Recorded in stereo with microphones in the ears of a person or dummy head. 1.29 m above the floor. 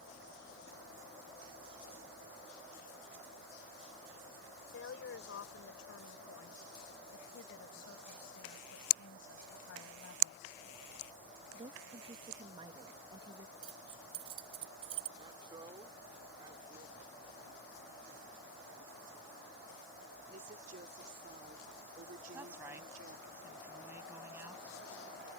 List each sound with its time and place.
4.7 s a woman speaking: 65° left (ahead or behind); by 10.6 s 90° left
11.5 s a woman speaking: 35° right (ahead or behind)
13.6 s keys jangling: 30° right (ahead or behind)
15.2 s a man speaking: 35° right (ahead or behind)
20.3 s a woman speaking: 40° right (ahead or behind)
22.3 s a woman speaking: 10° right (ahead or behind)